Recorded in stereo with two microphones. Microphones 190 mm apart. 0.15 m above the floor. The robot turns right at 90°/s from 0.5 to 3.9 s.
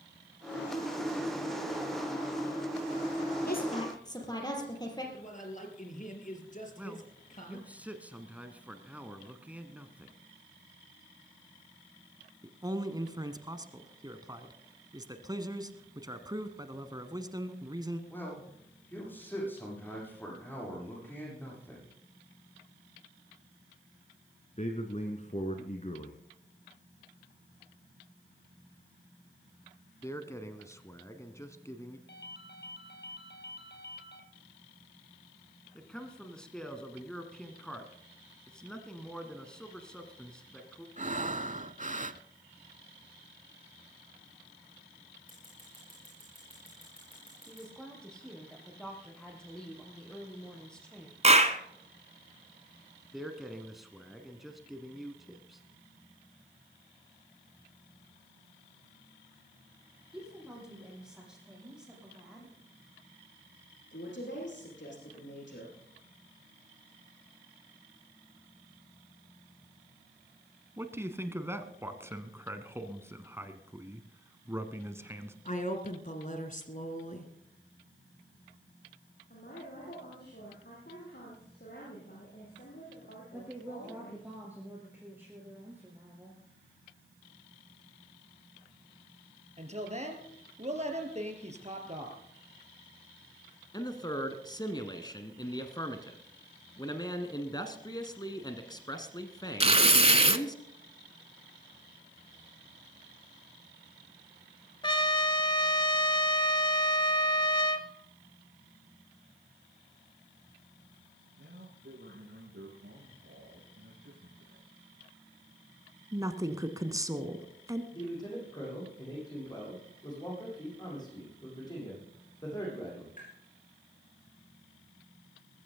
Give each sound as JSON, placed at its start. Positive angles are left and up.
{"t": 3.5, "sound": "a woman speaking", "azimuth_deg": 115, "distance_m": 4.0}
{"t": 5.1, "sound": "a man speaking", "side_deg": 45, "distance_m": 4.0}
{"t": 6.8, "sound": "a man speaking", "side_deg": -10, "distance_m": 1.4}
{"t": 12.4, "sound": "a man speaking", "side_deg": -20, "distance_m": 1.1}
{"t": 18.1, "sound": "a man speaking", "side_deg": 10, "distance_m": 8.5}
{"t": 24.6, "sound": "a man speaking", "side_deg": 40, "distance_m": 1.4}
{"t": 30.0, "sound": "a man speaking", "side_deg": 15, "distance_m": 1.1}
{"t": 32.1, "sound": "a ringtone", "side_deg": 65, "distance_m": 2.0}
{"t": 35.8, "sound": "a man speaking", "side_deg": 5, "distance_m": 1.7}
{"t": 41.0, "sound": "breathing", "side_deg": -40, "distance_m": 0.5}
{"t": 45.3, "sound": "scissors", "side_deg": 40, "distance_m": 6.5}
{"t": 47.5, "sound": "a woman speaking", "side_deg": 5, "distance_m": 4.5}
{"t": 51.2, "sound": "a clap", "side_deg": -35, "distance_m": 1.1}
{"t": 53.1, "sound": "a man speaking", "side_deg": 0, "distance_m": 1.3}
{"t": 60.1, "sound": "a woman speaking", "side_deg": -5, "distance_m": 7.0}
{"t": 63.9, "sound": "a woman speaking", "side_deg": 75, "distance_m": 7.0}
{"t": 70.8, "sound": "a man speaking", "side_deg": -15, "distance_m": 1.1}
{"t": 75.5, "sound": "a woman speaking", "side_deg": 45, "distance_m": 1.9}
{"t": 79.3, "sound": "a woman speaking", "side_deg": 60, "distance_m": 5.0}
{"t": 83.3, "sound": "a woman speaking", "side_deg": -10, "distance_m": 2.5}
{"t": 89.6, "sound": "a woman speaking", "side_deg": -35, "distance_m": 3.0}
{"t": 93.7, "sound": "a man speaking", "side_deg": 20, "distance_m": 1.2}
{"t": 99.6, "sound": "tearing paper", "side_deg": -30, "distance_m": 0.6}
{"t": 104.8, "sound": "a trumpet", "side_deg": 25, "distance_m": 1.0}
{"t": 111.4, "sound": "a man speaking", "side_deg": -70, "distance_m": 5.5}
{"t": 116.1, "sound": "a woman speaking", "side_deg": -20, "distance_m": 1.1}
{"t": 117.9, "sound": "a man speaking", "side_deg": 20, "distance_m": 9.0}
{"t": 123.2, "sound": "tapping", "side_deg": 45, "distance_m": 10.0}